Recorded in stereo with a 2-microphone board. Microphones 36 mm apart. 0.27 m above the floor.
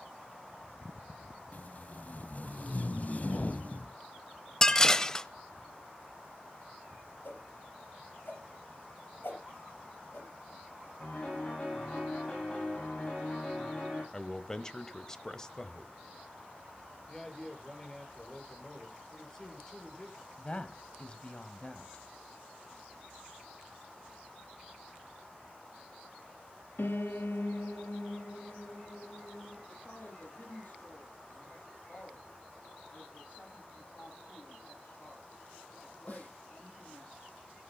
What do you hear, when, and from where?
1.5 s tape being pulled: 45° left (ahead or behind), 0.6 m
4.6 s dishes clattering: 20° left (ahead or behind), 0.6 m
7.2 s a whoosh: 70° left (ahead or behind), 4.5 m
11.0 s a piano: 20° left (ahead or behind), 8.5 m
14.1 s a man speaking: 20° left (ahead or behind), 1.1 m
17.1 s a man speaking: 15° left (ahead or behind), 5 m
20.4 s a woman speaking: 30° left (ahead or behind), 1.7 m
26.8 s a piano: 70° left (ahead or behind), 4 m
29.7 s a woman speaking: 50° left (ahead or behind), 9.5 m
36.1 s a snare drum: 45° left (ahead or behind), 9 m